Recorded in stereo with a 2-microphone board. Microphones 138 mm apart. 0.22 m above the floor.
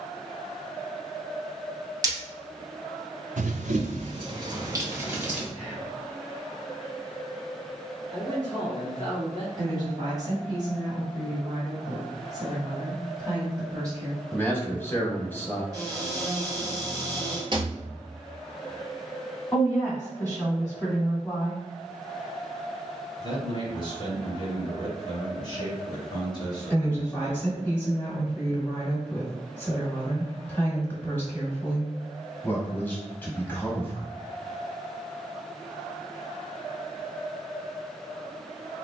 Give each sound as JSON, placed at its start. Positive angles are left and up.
{"t": 2.0, "sound": "breaking glass", "side_deg": -25, "distance_m": 2.0}
{"t": 3.4, "sound": "running footsteps", "side_deg": -75, "distance_m": 0.8}
{"t": 5.5, "sound": "whispering", "side_deg": -5, "distance_m": 2.0}
{"t": 8.1, "sound": "a man speaking", "side_deg": -30, "distance_m": 1.8}
{"t": 9.6, "sound": "a woman speaking", "side_deg": -30, "distance_m": 1.2}
{"t": 14.3, "sound": "a man speaking", "side_deg": 15, "distance_m": 1.1}
{"t": 15.7, "sound": "a cupboard door", "side_deg": -30, "distance_m": 1.2}
{"t": 17.5, "sound": "a rattle", "side_deg": -35, "distance_m": 0.7}
{"t": 19.5, "sound": "a woman speaking", "side_deg": 10, "distance_m": 1.6}
{"t": 23.2, "sound": "a man speaking", "side_deg": 35, "distance_m": 1.3}
{"t": 26.7, "sound": "a woman speaking", "side_deg": 15, "distance_m": 1.4}
{"t": 32.4, "sound": "a man speaking", "side_deg": 15, "distance_m": 1.3}